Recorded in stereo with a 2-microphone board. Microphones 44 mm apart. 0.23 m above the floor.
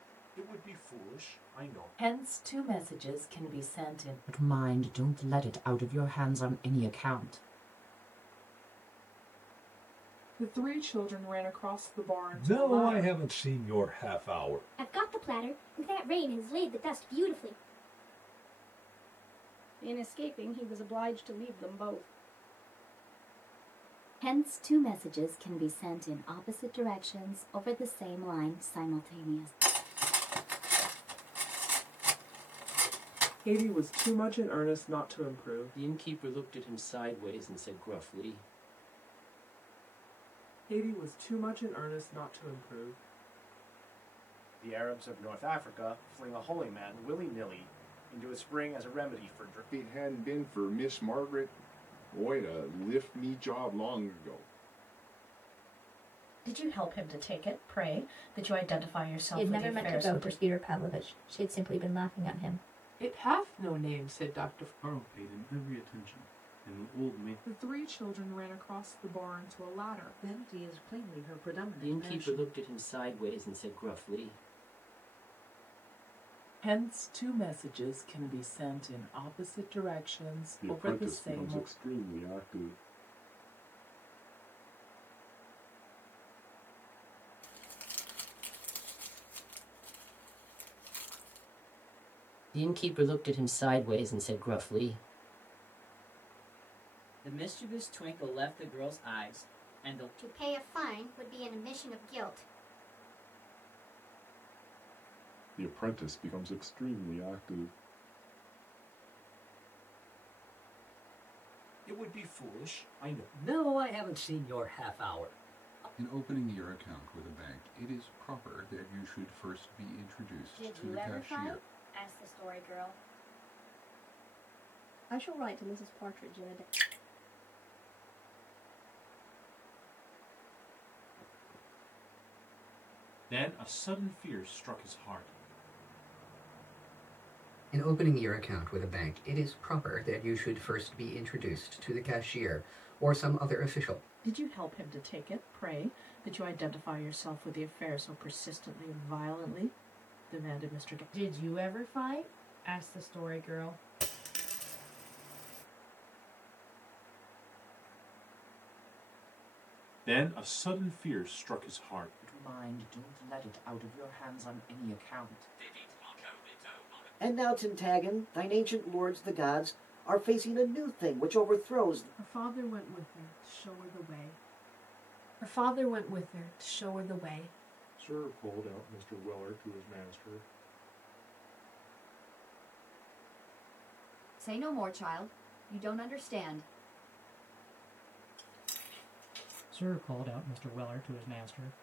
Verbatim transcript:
It would be foolish, I know. Hence, two messages can be sent in. But mind, don't let it out of your hands on any account. The three children ran across the barn. No, I haven't seen your half hour. I've got the platter, and that rain has laid the dust beautifully. In escaping, he was obliged to leave them both. Hence, two messages can be sent in opposite directions over the same line simultaneously. Katie was too much in earnest not to improve. The innkeeper looked at him sideways and said gruffly, Katie was too much in earnest not to improve. The Arabs of North Africa fling a holy man willy-nilly into a spring as a remedy for drink. If it hadn't been for Miss Margaret, boy, to lift me job long ago. Did you help him to take it, pray? Did you identify yourself with the affairs? He had never meant to vote for Peter Pavlovich. She had simply been laughing at him. It hath no name, said Doctor Karl paid him every attention, and the old maid. The three children ran across the barn to a ladder. Vanity is plainly her predominant. The innkeeper looked at him sideways and said gruffly, Hence, two messages can be sent in opposite directions the over the same. The extremely active. The innkeeper looked at him sideways and said gruffly, The mischievous twinkle left the girl's eyes, and the... To pay a fine would be an admission of guilt. The apprentice becomes extremely active. It would be foolish, I know. No, I haven't seen your half hour. In opening your account with a bank, it is proper that you should first be introduced Did to the cashier. Fight? Asked the story girl. I shall write to Missus Partridge in a day. Then a sudden fear struck his heart. In opening your account with a bank, it is proper that you should first be introduced to the cashier or some other official. Did you help him to take it, pray? Did you identify yourself with the affair so persistently and violently? Demanded Mister G. Did you ever fight? Asked the story girl. Then a sudden fear struck his heart. But mind, don't let it out of your hands on any account. And now, Tintaggon, thine ancient lords, the gods, are facing a new thing which overthrows... Her father went with her to show her the way. Her father went with her to show her the way. Sir called out Mister Weller to his master. Say no more, child. You don't understand. Sir called out Mister Weller to his master.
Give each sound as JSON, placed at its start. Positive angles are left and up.
{"t": 0.3, "sound": "a man speaking", "side_deg": -25, "distance_m": 1.8}
{"t": 2.0, "sound": "a woman speaking", "side_deg": 15, "distance_m": 1.4}
{"t": 4.3, "sound": "a woman speaking", "side_deg": -15, "distance_m": 1.0}
{"t": 10.4, "sound": "a woman speaking", "side_deg": -35, "distance_m": 1.4}
{"t": 12.3, "sound": "a man speaking", "side_deg": 0, "distance_m": 1.5}
{"t": 14.8, "sound": "a woman speaking", "side_deg": 25, "distance_m": 1.3}
{"t": 19.8, "sound": "a woman speaking", "side_deg": 10, "distance_m": 1.4}
{"t": 24.2, "sound": "a woman speaking", "side_deg": 10, "distance_m": 1.5}
{"t": 29.6, "sound": "cutlery clinking", "side_deg": -40, "distance_m": 1.0}
{"t": 33.5, "sound": "a woman speaking", "side_deg": 25, "distance_m": 1.8}
{"t": 35.8, "sound": "a woman speaking", "side_deg": 15, "distance_m": 0.9}
{"t": 40.7, "sound": "a woman speaking", "side_deg": 50, "distance_m": 1.3}
{"t": 44.6, "sound": "a man speaking", "side_deg": -15, "distance_m": 1.0}
{"t": 49.7, "sound": "a man speaking", "side_deg": 20, "distance_m": 1.3}
{"t": 56.5, "sound": "a woman speaking", "side_deg": 30, "distance_m": 1.9}
{"t": 59.4, "sound": "a woman speaking", "side_deg": -10, "distance_m": 1.2}
{"t": 63.0, "sound": "a woman speaking", "side_deg": 5, "distance_m": 2.0}
{"t": 64.8, "sound": "a man speaking", "side_deg": 40, "distance_m": 1.6}
{"t": 67.5, "sound": "a woman speaking", "side_deg": -10, "distance_m": 1.2}
{"t": 70.2, "sound": "a woman speaking", "side_deg": -10, "distance_m": 1.4}
{"t": 71.8, "sound": "a woman speaking", "side_deg": 35, "distance_m": 1.9}
{"t": 76.6, "sound": "a woman speaking", "side_deg": -10, "distance_m": 1.4}
{"t": 80.6, "sound": "a man speaking", "side_deg": -25, "distance_m": 1.2}
{"t": 87.4, "sound": "crumpling", "side_deg": 45, "distance_m": 0.8}
{"t": 92.5, "sound": "a woman speaking", "side_deg": 0, "distance_m": 1.0}
{"t": 97.2, "sound": "a man speaking", "side_deg": 15, "distance_m": 1.7}
{"t": 100.2, "sound": "a woman speaking", "side_deg": -10, "distance_m": 1.7}
{"t": 105.6, "sound": "a man speaking", "side_deg": 0, "distance_m": 1.0}
{"t": 111.9, "sound": "a man speaking", "side_deg": -5, "distance_m": 1.9}
{"t": 113.3, "sound": "a man speaking", "side_deg": 5, "distance_m": 2.0}
{"t": 116.0, "sound": "a man speaking", "side_deg": -20, "distance_m": 1.0}
{"t": 120.6, "sound": "a woman speaking", "side_deg": 20, "distance_m": 2.0}
{"t": 125.1, "sound": "a woman speaking", "side_deg": 30, "distance_m": 1.3}
{"t": 126.7, "sound": "dripping", "side_deg": -35, "distance_m": 1.1}
{"t": 133.3, "sound": "a man speaking", "side_deg": 20, "distance_m": 1.6}
{"t": 137.7, "sound": "a man speaking", "side_deg": 15, "distance_m": 2.0}
{"t": 144.2, "sound": "a woman speaking", "side_deg": -40, "distance_m": 1.4}
{"t": 151.1, "sound": "a woman speaking", "side_deg": -25, "distance_m": 1.3}
{"t": 154.0, "sound": "a dropped coin", "side_deg": 0, "distance_m": 0.6}
{"t": 160.1, "sound": "a man speaking", "side_deg": 10, "distance_m": 1.1}
{"t": 162.2, "sound": "a woman speaking", "side_deg": 20, "distance_m": 1.5}
{"t": 165.6, "sound": "whispering", "side_deg": 0, "distance_m": 1.0}
{"t": 167.2, "sound": "a man speaking", "side_deg": 30, "distance_m": 1.2}
{"t": 172.2, "sound": "a woman speaking", "side_deg": 15, "distance_m": 2.5}
{"t": 175.4, "sound": "a woman speaking", "side_deg": 0, "distance_m": 1.1}
{"t": 178.0, "sound": "a man speaking", "side_deg": 30, "distance_m": 1.2}
{"t": 184.4, "sound": "a woman speaking", "side_deg": -15, "distance_m": 1.5}
{"t": 188.4, "sound": "chewing", "side_deg": 40, "distance_m": 1.0}
{"t": 189.7, "sound": "a man speaking", "side_deg": -10, "distance_m": 1.6}